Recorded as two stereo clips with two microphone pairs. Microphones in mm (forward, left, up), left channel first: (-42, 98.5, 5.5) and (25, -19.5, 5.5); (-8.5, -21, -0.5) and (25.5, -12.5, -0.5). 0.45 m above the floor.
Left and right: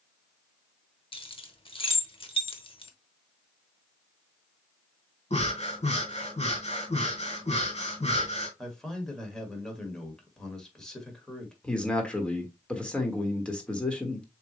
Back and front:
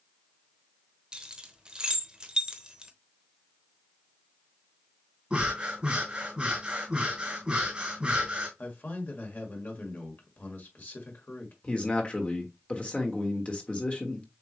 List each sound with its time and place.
1.1 s keys jangling: 75° left, 0.9 m
5.3 s breathing: 80° left, 3 m
8.6 s a man speaking: 155° right, 1.7 m
11.6 s a man speaking: 165° right, 1.4 m